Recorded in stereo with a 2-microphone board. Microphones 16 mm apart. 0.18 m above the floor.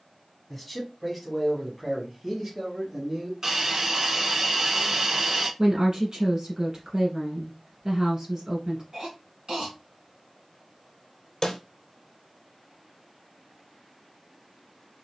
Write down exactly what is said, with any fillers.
As Chip raced away over the prairie, he discovered a new... When Archie chose to go to Clavering, the house was opened.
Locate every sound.
0.5 s a man speaking: 5° left (ahead or behind), 1.4 m; by 3.3 s 25° right (ahead or behind), 1.9 m
3.4 s a hiss: 35° right (ahead or behind), 1.6 m
5.6 s a woman speaking: 40° right (ahead or behind), 1.8 m
8.9 s a cough: 45° right (ahead or behind), 2 m
11.4 s a snare drum: 45° left (ahead or behind), 0.8 m